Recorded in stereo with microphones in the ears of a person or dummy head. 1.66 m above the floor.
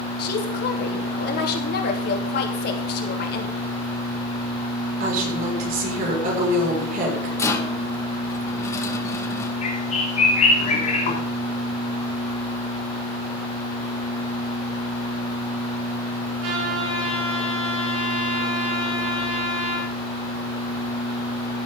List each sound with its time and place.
0.2 s a woman speaking: 65° left (ahead or behind), 2.5 m
5.0 s a woman speaking: 50° right (ahead or behind), 6 m
7.4 s a rattle: 20° left (ahead or behind), 1.8 m
9.6 s a bird: 45° left (ahead or behind), 2.5 m
16.4 s a trumpet: 90° right, 7 m